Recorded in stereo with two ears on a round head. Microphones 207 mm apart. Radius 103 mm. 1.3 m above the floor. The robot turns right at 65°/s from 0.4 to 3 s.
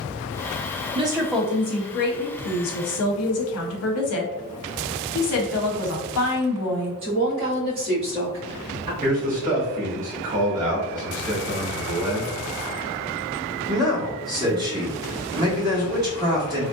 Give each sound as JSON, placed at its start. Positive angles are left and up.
{"t": 0.9, "sound": "a woman speaking", "azimuth_deg": -25, "distance_m": 0.9}
{"t": 7.0, "sound": "a woman speaking", "side_deg": -25, "distance_m": 1.8}
{"t": 9.0, "sound": "a man speaking", "side_deg": -35, "distance_m": 1.7}
{"t": 13.7, "sound": "a man speaking", "side_deg": -20, "distance_m": 1.2}